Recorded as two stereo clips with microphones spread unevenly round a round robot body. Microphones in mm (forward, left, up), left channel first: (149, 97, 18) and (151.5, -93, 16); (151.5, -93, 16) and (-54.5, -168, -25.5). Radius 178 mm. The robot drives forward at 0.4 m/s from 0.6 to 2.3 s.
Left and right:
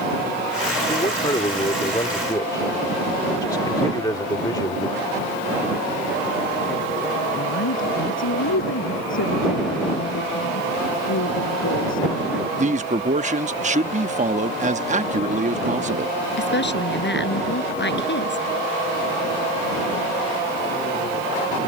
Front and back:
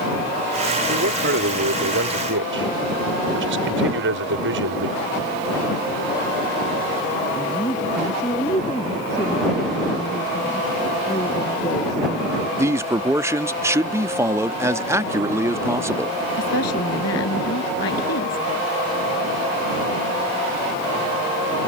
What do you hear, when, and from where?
0.9 s a man speaking: 160° left; by 4.9 s 165° left
7.3 s a woman speaking: 90° left
12.6 s a man speaking: 105° right
16.4 s a woman speaking: 65° left